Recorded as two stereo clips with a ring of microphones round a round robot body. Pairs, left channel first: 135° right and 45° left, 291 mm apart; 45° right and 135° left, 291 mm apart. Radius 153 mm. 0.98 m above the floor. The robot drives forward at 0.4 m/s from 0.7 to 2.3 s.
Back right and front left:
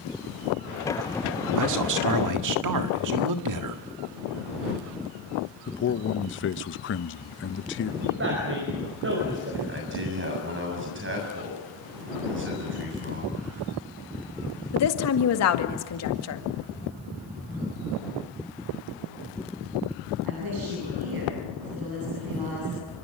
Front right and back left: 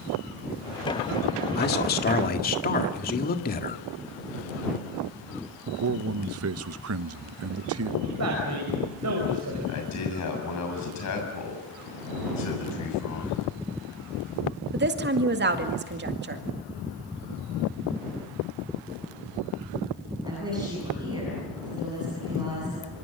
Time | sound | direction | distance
1.6 | a man speaking | 15° left | 2 m
5.7 | a man speaking | 175° left | 0.8 m
8.0 | a man speaking | 95° left | 5.5 m
9.7 | a man speaking | 10° right | 7 m
14.7 | a woman speaking | 170° right | 1.9 m
20.2 | a woman speaking | 60° left | 8.5 m